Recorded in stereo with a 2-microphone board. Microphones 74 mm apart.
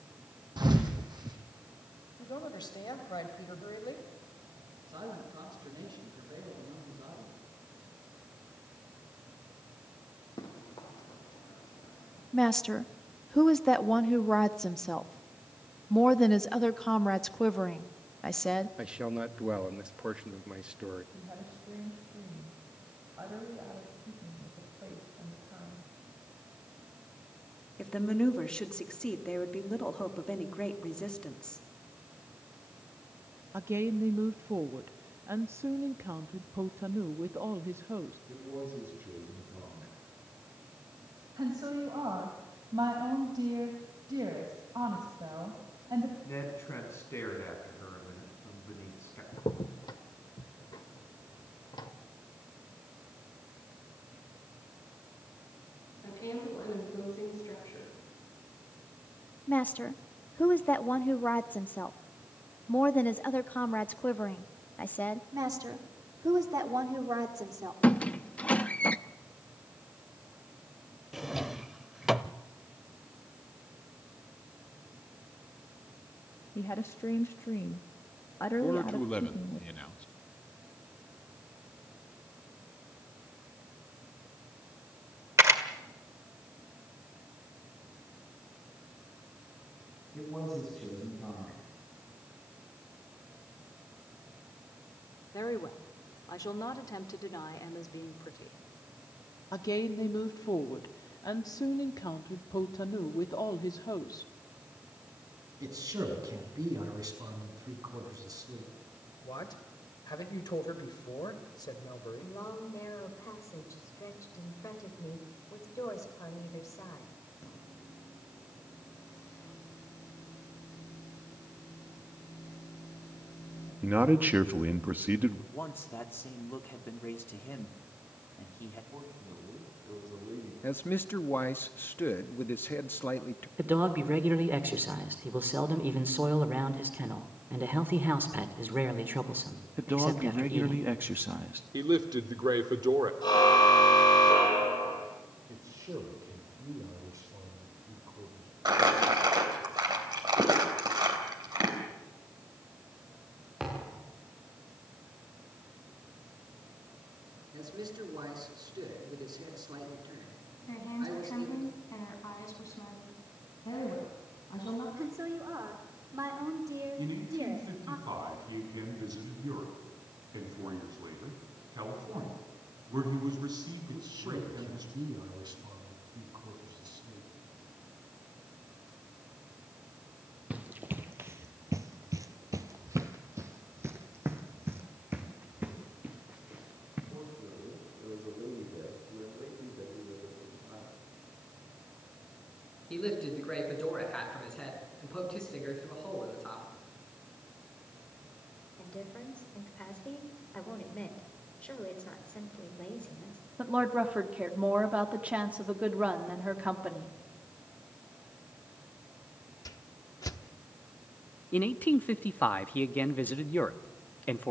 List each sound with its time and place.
0.6 s a thud: 80° right, 3 m
2.2 s a man speaking: 75° left (ahead or behind), 3 m
4.9 s a man speaking: 85° right, 7.5 m
10.4 s running footsteps: 70° left (ahead or behind), 5 m; by 12.2 s 80° left, 7.5 m
12.3 s a woman speaking: 5° left (ahead or behind), 0.7 m
18.8 s a man speaking: 15° right (ahead or behind), 0.8 m
21.1 s a woman speaking: 30° right (ahead or behind), 3 m
27.8 s a woman speaking: 10° left (ahead or behind), 1.6 m
33.5 s a woman speaking: 35° right (ahead or behind), 0.6 m
38.3 s a man speaking: 30° right (ahead or behind), 9 m
41.4 s a woman speaking: 65° right (ahead or behind), 3.5 m
46.2 s a man speaking: 40° left (ahead or behind), 6 m
49.3 s a crack: 80° left, 1.0 m
56.0 s a woman speaking: 45° left (ahead or behind), 9 m
59.5 s a woman speaking: 20° left (ahead or behind), 0.8 m
65.3 s a woman speaking: 55° right (ahead or behind), 1.9 m
67.8 s a squeak: 20° left (ahead or behind), 0.5 m
71.1 s a drawer: 5° right (ahead or behind), 0.6 m
76.5 s a woman speaking: 35° left (ahead or behind), 0.8 m
78.6 s a man speaking: 15° left (ahead or behind), 1.0 m
85.4 s a camera shutter: 40° right (ahead or behind), 1.6 m
90.1 s a man speaking: 5° left (ahead or behind), 6.5 m
95.3 s a woman speaking: 55° left (ahead or behind), 1.5 m
99.5 s a woman speaking: 55° left (ahead or behind), 1.2 m
105.6 s a man speaking: 60° right (ahead or behind), 5.5 m
109.2 s a man speaking: 65° left (ahead or behind), 3 m
112.2 s a woman speaking: 45° left (ahead or behind), 3.5 m
117.4 s a microwave: 40° left (ahead or behind), 9 m
123.8 s a man speaking: 25° right (ahead or behind), 1.1 m
125.5 s a man speaking: 30° left (ahead or behind), 1.8 m
128.9 s a man speaking: 50° right (ahead or behind), 4 m
130.6 s a man speaking: 25° left (ahead or behind), 0.6 m
133.6 s a man speaking: 25° right (ahead or behind), 1.8 m
139.8 s a man speaking: 30° right (ahead or behind), 1.1 m
141.7 s a man speaking: 65° right (ahead or behind), 1.7 m
143.2 s a car horn: 85° left, 9 m
145.5 s a man speaking: 50° right (ahead or behind), 3 m
148.7 s crumpling: 70° right (ahead or behind), 3.5 m
153.6 s a thud: 10° right (ahead or behind), 7.5 m
157.5 s a man speaking: 80° right, 6.5 m
160.7 s a woman speaking: 45° left (ahead or behind), 6 m
163.7 s a woman speaking: 80° left, 6.5 m
165.0 s a woman speaking: 45° right (ahead or behind), 2.5 m
167.0 s a man speaking: 75° right (ahead or behind), 8 m
173.9 s a man speaking: 80° right, 5 m
180.5 s running footsteps: 20° right (ahead or behind), 1.2 m; by 187.0 s 25° right (ahead or behind), 3.5 m
187.1 s a man speaking: 40° right (ahead or behind), 8 m
192.9 s a man speaking: 10° left (ahead or behind), 6.5 m
198.8 s a woman speaking: 15° left (ahead or behind), 3 m
203.6 s a woman speaking: 20° right (ahead or behind), 1.7 m
209.7 s a whoosh: 55° left (ahead or behind), 0.9 m
211.5 s a man speaking: 20° left (ahead or behind), 0.7 m